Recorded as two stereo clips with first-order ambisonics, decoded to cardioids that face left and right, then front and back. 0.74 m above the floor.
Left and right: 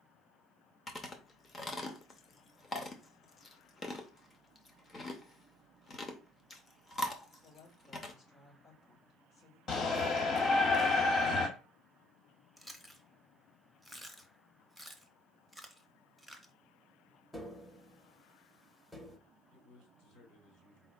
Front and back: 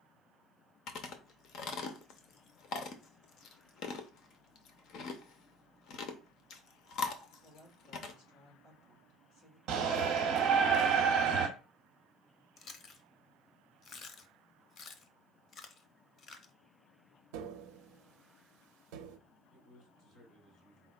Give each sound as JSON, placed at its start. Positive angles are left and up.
{"t": 0.9, "sound": "chewing", "azimuth_deg": 20, "distance_m": 0.6}
{"t": 7.4, "sound": "a woman speaking", "azimuth_deg": 35, "distance_m": 3.0}
{"t": 9.7, "sound": "a shout", "azimuth_deg": 145, "distance_m": 1.4}
{"t": 12.6, "sound": "chewing", "azimuth_deg": 5, "distance_m": 0.5}
{"t": 17.3, "sound": "tapping", "azimuth_deg": 180, "distance_m": 0.6}
{"t": 19.5, "sound": "a man speaking", "azimuth_deg": 65, "distance_m": 2.5}